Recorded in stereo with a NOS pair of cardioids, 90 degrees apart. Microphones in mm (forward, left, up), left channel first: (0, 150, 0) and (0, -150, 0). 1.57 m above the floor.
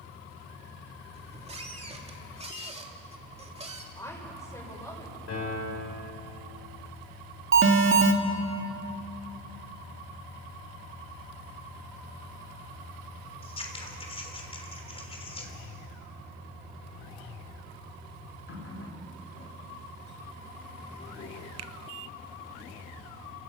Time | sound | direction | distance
1.1 | a squeak | 20° right | 2.5 m
4.0 | a woman speaking | 10° left | 6.5 m
5.3 | a piano | 55° left | 6.5 m
7.5 | an alarm | 45° right | 2 m
13.4 | scissors | 20° left | 3.5 m
18.5 | a running tap | 50° left | 3.5 m
21.6 | a finger snap | 55° right | 0.6 m